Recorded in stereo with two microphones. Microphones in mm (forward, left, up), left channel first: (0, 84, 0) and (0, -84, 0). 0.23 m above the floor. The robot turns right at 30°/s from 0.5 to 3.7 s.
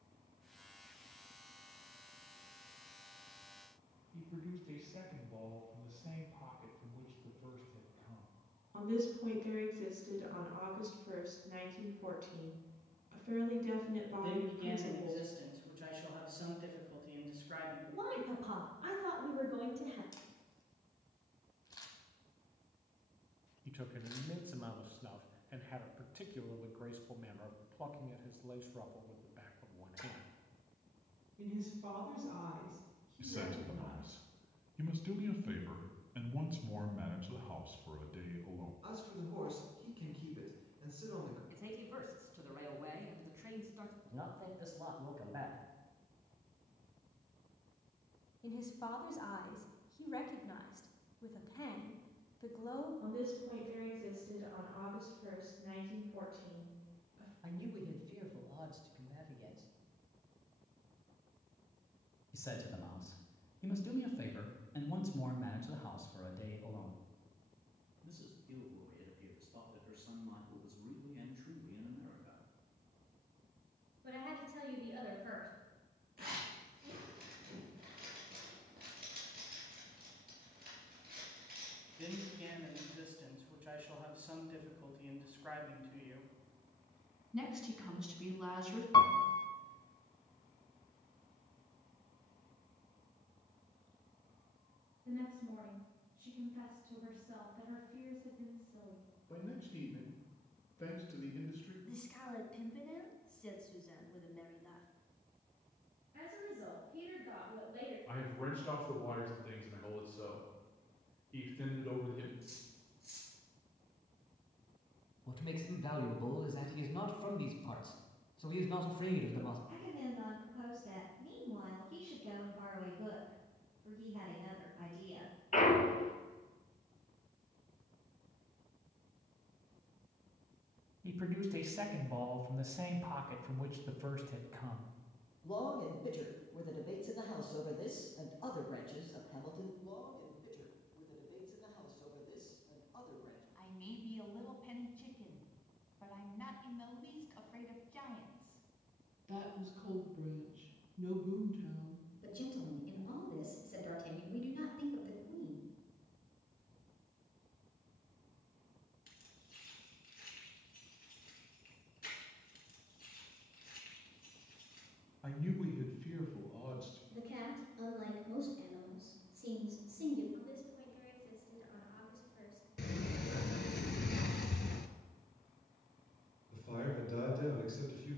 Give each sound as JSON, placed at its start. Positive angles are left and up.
{"t": 4.1, "sound": "a man speaking", "side_deg": -45, "distance_m": 3.5}
{"t": 8.7, "sound": "a woman speaking", "side_deg": -55, "distance_m": 2.0}
{"t": 14.2, "sound": "a man speaking", "side_deg": -60, "distance_m": 2.5}
{"t": 17.9, "sound": "a woman speaking", "side_deg": -40, "distance_m": 2.0}
{"t": 20.1, "sound": "a camera shutter", "side_deg": 25, "distance_m": 1.2}
{"t": 23.6, "sound": "a man speaking", "side_deg": -10, "distance_m": 0.9}
{"t": 30.0, "sound": "a splash", "side_deg": 70, "distance_m": 2.5}
{"t": 31.4, "sound": "a woman speaking", "side_deg": -50, "distance_m": 4.0}
{"t": 33.2, "sound": "a man speaking", "side_deg": -10, "distance_m": 1.0}
{"t": 38.8, "sound": "a man speaking", "side_deg": -35, "distance_m": 2.5}
{"t": 41.5, "sound": "a man speaking", "side_deg": -15, "distance_m": 1.7}
{"t": 44.0, "sound": "a man speaking", "side_deg": -20, "distance_m": 1.1}
{"t": 48.4, "sound": "a woman speaking", "side_deg": 25, "distance_m": 1.1}
{"t": 53.0, "sound": "a woman speaking", "side_deg": -65, "distance_m": 4.0}
{"t": 57.4, "sound": "a man speaking", "side_deg": -25, "distance_m": 1.5}
{"t": 62.3, "sound": "a man speaking", "side_deg": 20, "distance_m": 1.2}
{"t": 68.0, "sound": "a man speaking", "side_deg": -65, "distance_m": 4.5}
{"t": 74.0, "sound": "a woman speaking", "side_deg": -70, "distance_m": 3.5}
{"t": 76.2, "sound": "a zipper", "side_deg": -60, "distance_m": 3.5}
{"t": 82.0, "sound": "a man speaking", "side_deg": -10, "distance_m": 1.5}
{"t": 87.3, "sound": "a woman speaking", "side_deg": -5, "distance_m": 2.0}
{"t": 88.9, "sound": "a piano", "side_deg": 25, "distance_m": 0.7}
{"t": 95.0, "sound": "a woman speaking", "side_deg": -55, "distance_m": 4.5}
{"t": 99.3, "sound": "a man speaking", "side_deg": 20, "distance_m": 3.0}
{"t": 101.8, "sound": "a woman speaking", "side_deg": 5, "distance_m": 1.6}
{"t": 106.1, "sound": "a woman speaking", "side_deg": -60, "distance_m": 3.0}
{"t": 108.1, "sound": "a man speaking", "side_deg": 10, "distance_m": 4.0}
{"t": 112.4, "sound": "cutlery clinking", "side_deg": -75, "distance_m": 2.5}
{"t": 115.3, "sound": "a man speaking", "side_deg": 30, "distance_m": 1.6}
{"t": 119.7, "sound": "a woman speaking", "side_deg": -45, "distance_m": 2.0}
{"t": 125.5, "sound": "a clunk", "side_deg": 50, "distance_m": 1.1}
{"t": 131.0, "sound": "a man speaking", "side_deg": -20, "distance_m": 1.1}
{"t": 135.4, "sound": "a man speaking", "side_deg": 30, "distance_m": 1.6}
{"t": 139.8, "sound": "a man speaking", "side_deg": 25, "distance_m": 2.0}
{"t": 143.6, "sound": "a man speaking", "side_deg": 10, "distance_m": 1.7}
{"t": 149.3, "sound": "a woman speaking", "side_deg": -50, "distance_m": 2.0}
{"t": 152.2, "sound": "a woman speaking", "side_deg": 55, "distance_m": 2.5}
{"t": 159.1, "sound": "keys jangling", "side_deg": 60, "distance_m": 1.8}
{"t": 165.2, "sound": "a man speaking", "side_deg": 5, "distance_m": 1.5}
{"t": 167.1, "sound": "a woman speaking", "side_deg": -75, "distance_m": 4.0}
{"t": 170.3, "sound": "a woman speaking", "side_deg": 65, "distance_m": 2.5}
{"t": 172.8, "sound": "a sliding door", "side_deg": 75, "distance_m": 0.6}
{"t": 176.5, "sound": "a man speaking", "side_deg": 55, "distance_m": 2.5}